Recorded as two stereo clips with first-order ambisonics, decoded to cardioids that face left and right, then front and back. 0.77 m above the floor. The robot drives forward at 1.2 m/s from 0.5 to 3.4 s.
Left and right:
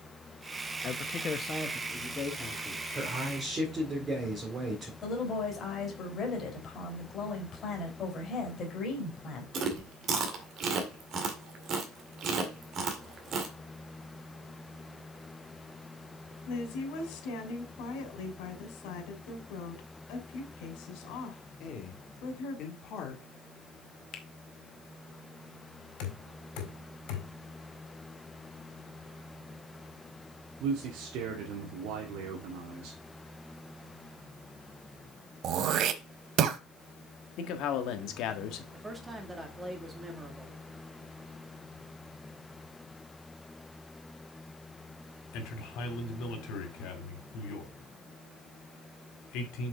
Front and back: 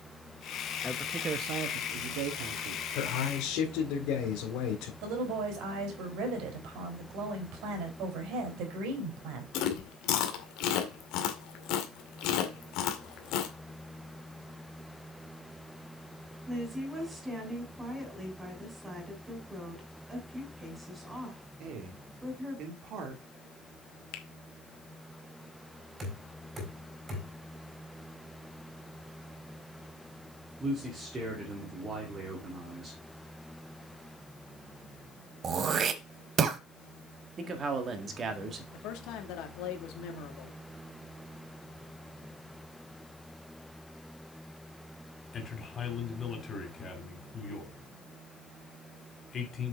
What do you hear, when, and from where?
0.8 s a man speaking: 60° left, 0.7 m; by 2.9 s 170° left, 2.5 m
3.0 s a man speaking: 20° right, 2.5 m
5.0 s a woman speaking: 155° left, 3.5 m
9.5 s chewing: 35° right, 1.9 m
16.5 s a woman speaking: 95° left, 3.5 m
21.6 s a man speaking: 140° left, 2.5 m
24.1 s a finger snap: 30° left, 1.3 m
26.0 s knocking: 105° left, 4 m
30.6 s a man speaking: 110° right, 2 m
35.4 s throat clearing: 125° right, 0.8 m
37.4 s a man speaking: 120° left, 1.7 m
38.7 s a man speaking: 15° right, 1.9 m
45.3 s a man speaking: 65° left, 2.5 m